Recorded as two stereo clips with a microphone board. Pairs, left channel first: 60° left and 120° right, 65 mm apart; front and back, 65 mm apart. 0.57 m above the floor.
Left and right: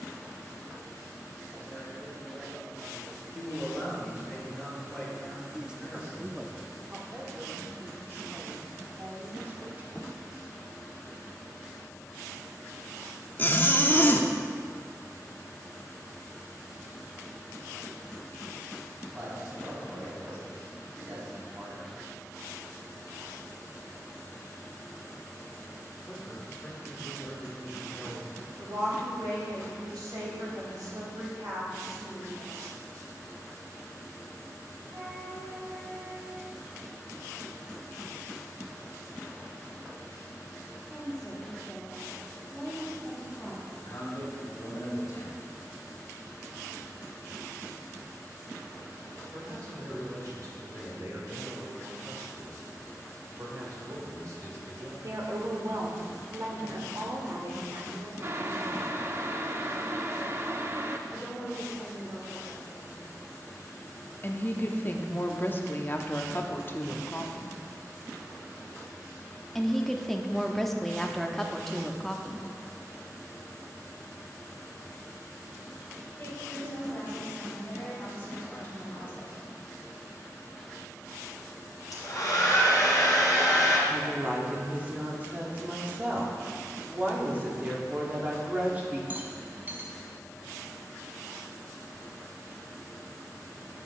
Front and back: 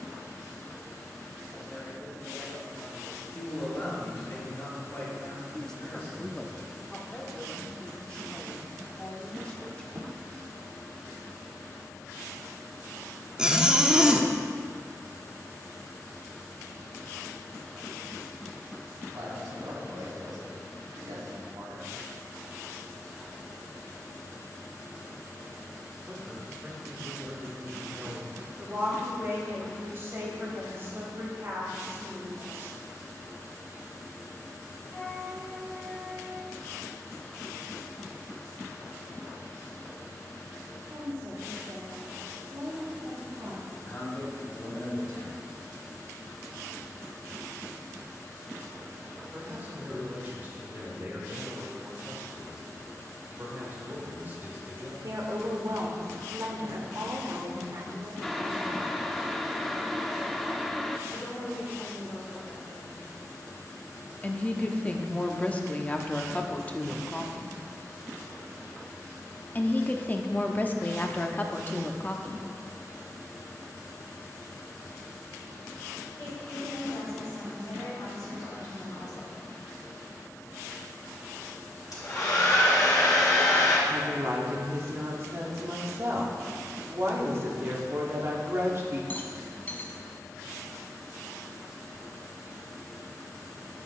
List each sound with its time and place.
1.5 s a man speaking: 90° right, 2 m; by 3.1 s 50° right, 2.5 m
3.2 s a man speaking: 55° right, 3.5 m
5.5 s a man speaking: 65° right, 0.7 m
6.9 s a woman speaking: 70° right, 1.1 m
9.9 s a thud: 125° left, 0.8 m
13.4 s a zipper: 105° left, 0.6 m
19.1 s a man speaking: 170° right, 3.5 m
26.1 s a man speaking: 120° left, 1.6 m
28.6 s a woman speaking: 130° right, 2.5 m
34.9 s a flute: 55° right, 2.0 m
40.9 s a woman speaking: 160° left, 1.9 m
43.7 s a man speaking: 35° left, 3 m
49.3 s a man speaking: 125° right, 2.5 m
55.0 s a woman speaking: 150° right, 1.3 m
58.2 s boiling: 85° right, 0.6 m
61.1 s a woman speaking: 55° right, 2 m
64.2 s a woman speaking: 50° left, 0.6 m
69.5 s a woman speaking: 20° right, 0.6 m
76.2 s a woman speaking: 5° left, 3 m
81.9 s a hair dryer: 30° left, 2.5 m
83.9 s a woman speaking: 170° right, 1.3 m
89.1 s a rattle: 60° right, 1.0 m